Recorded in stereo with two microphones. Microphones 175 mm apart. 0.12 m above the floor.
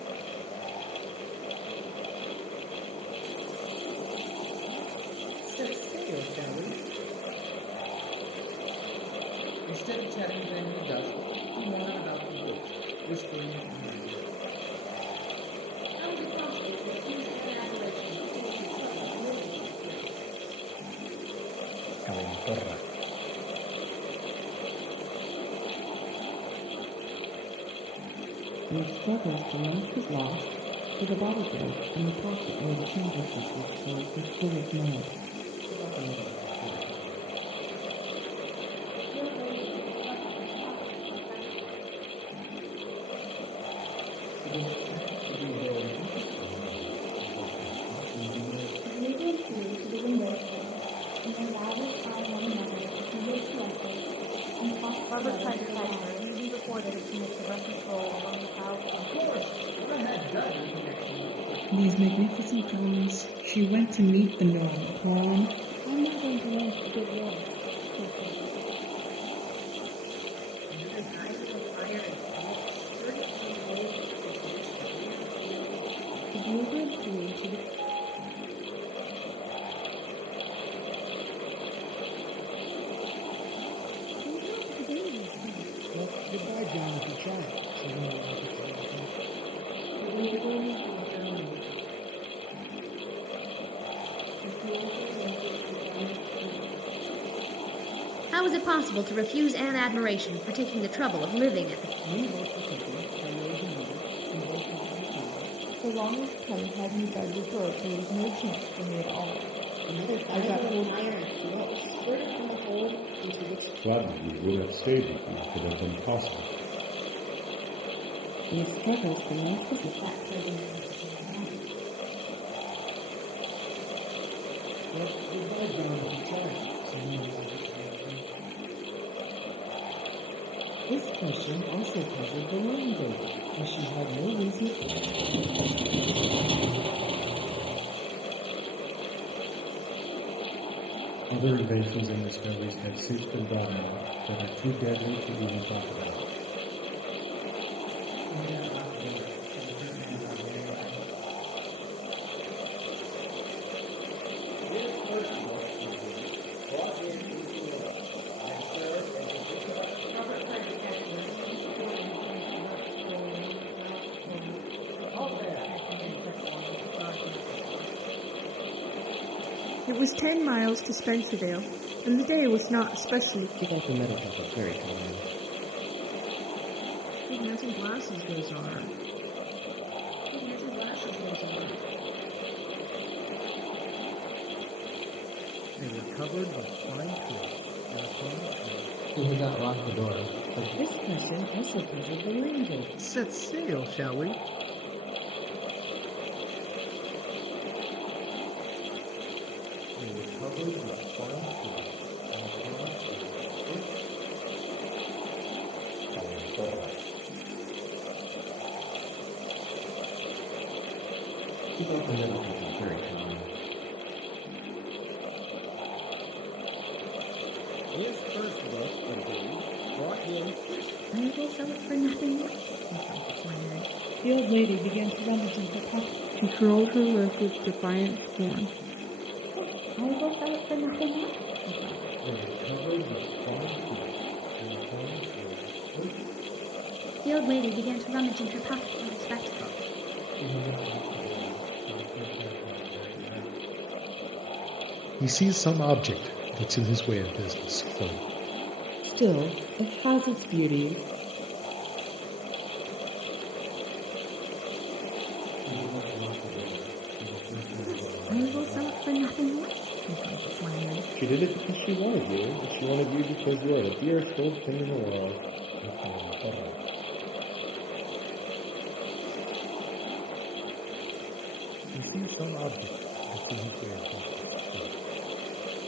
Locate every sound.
5.4 s a man speaking: 60° right (ahead or behind), 5.5 m
9.7 s a man speaking: 65° left (ahead or behind), 5 m
16.0 s a woman speaking: 70° right (ahead or behind), 5.5 m
22.1 s a man speaking: 10° left (ahead or behind), 1.7 m
28.7 s a woman speaking: 35° right (ahead or behind), 2.5 m
35.7 s a man speaking: 10° right (ahead or behind), 6 m
39.1 s a woman speaking: 10° right (ahead or behind), 10 m
44.4 s a man speaking: 30° left (ahead or behind), 6.5 m
48.9 s a woman speaking: 35° right (ahead or behind), 6 m
55.1 s a woman speaking: 15° left (ahead or behind), 4.5 m
58.9 s a man speaking: 70° left (ahead or behind), 5 m
61.7 s a woman speaking: 65° right (ahead or behind), 2.5 m
65.8 s a woman speaking: 30° right (ahead or behind), 2.5 m
70.7 s a woman speaking: 75° left (ahead or behind), 7.5 m
76.3 s a woman speaking: 15° right (ahead or behind), 3 m
77.7 s a ringtone: 80° right, 6 m
84.2 s a woman speaking: 40° left (ahead or behind), 1.5 m
85.9 s a man speaking: 55° right (ahead or behind), 2.5 m
90.0 s a woman speaking: 70° right (ahead or behind), 8 m
94.4 s a woman speaking: 50° right (ahead or behind), 7.5 m
98.3 s a woman speaking: 5° right (ahead or behind), 1.9 m
102.0 s a man speaking: 5° left (ahead or behind), 2.5 m
105.8 s a woman speaking: 5° left (ahead or behind), 2.5 m
109.9 s a woman speaking: 45° right (ahead or behind), 4 m
113.8 s a man speaking: 55° right (ahead or behind), 3.5 m
118.5 s a woman speaking: 50° left (ahead or behind), 2.5 m
120.0 s a woman speaking: 35° right (ahead or behind), 8.5 m
124.9 s a man speaking: 65° right (ahead or behind), 4.5 m
130.9 s a woman speaking: 35° left (ahead or behind), 3.5 m
134.8 s dishes clattering: 35° right (ahead or behind), 1.7 m
141.3 s a man speaking: 60° left (ahead or behind), 5 m
148.3 s a man speaking: 55° right (ahead or behind), 10 m
154.7 s a man speaking: 40° left (ahead or behind), 6.5 m
160.1 s a woman speaking: 55° right (ahead or behind), 7.5 m
165.1 s a man speaking: 10° right (ahead or behind), 7.5 m
169.9 s a woman speaking: 15° right (ahead or behind), 1.3 m
173.6 s a man speaking: 55° right (ahead or behind), 2.5 m
177.3 s a woman speaking: 25° left (ahead or behind), 1.8 m
180.3 s a woman speaking: 70° left (ahead or behind), 4 m
185.8 s a man speaking: 10° left (ahead or behind), 1.8 m
189.2 s a man speaking: 25° left (ahead or behind), 4.5 m
190.8 s a woman speaking: 50° left (ahead or behind), 2.5 m
193.0 s a man speaking: centre (ahead or behind), 1.1 m
200.0 s a man speaking: 15° right (ahead or behind), 5.5 m
206.1 s a man speaking: 15° left (ahead or behind), 5.5 m
211.8 s a man speaking: 75° left (ahead or behind), 7 m
217.9 s a man speaking: 35° left (ahead or behind), 1.4 m
220.7 s a woman speaking: centre (ahead or behind), 1.6 m
224.2 s a woman speaking: 45° left (ahead or behind), 2 m
226.4 s a woman speaking: 5° left (ahead or behind), 1.3 m
229.6 s a woman speaking: 10° right (ahead or behind), 5 m
232.2 s a man speaking: 70° left (ahead or behind), 6.5 m
237.2 s a woman speaking: 5° right (ahead or behind), 1.9 m
240.4 s a man speaking: 60° left (ahead or behind), 7 m
245.2 s a man speaking: 5° left (ahead or behind), 1.8 m
249.0 s a woman speaking: 30° right (ahead or behind), 2 m
255.7 s a man speaking: 75° right (ahead or behind), 5.5 m
257.9 s a woman speaking: 20° right (ahead or behind), 1.5 m
261.2 s a man speaking: 50° left (ahead or behind), 3 m
266.0 s a man speaking: 40° right (ahead or behind), 2.0 m
271.9 s a man speaking: 10° left (ahead or behind), 1.7 m